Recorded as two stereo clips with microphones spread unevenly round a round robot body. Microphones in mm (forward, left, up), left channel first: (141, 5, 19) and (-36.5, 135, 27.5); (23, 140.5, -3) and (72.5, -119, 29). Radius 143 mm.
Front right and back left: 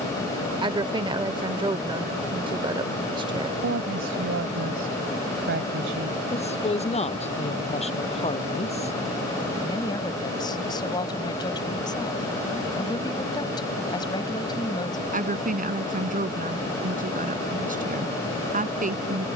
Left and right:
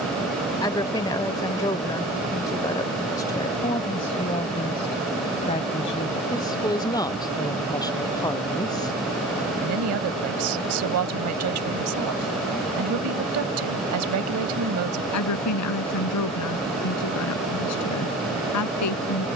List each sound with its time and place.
0.6 s a woman speaking: 120° left
3.6 s a woman speaking: 165° left
6.3 s a woman speaking: 25° left
9.6 s a woman speaking: 105° right
15.1 s a woman speaking: 95° left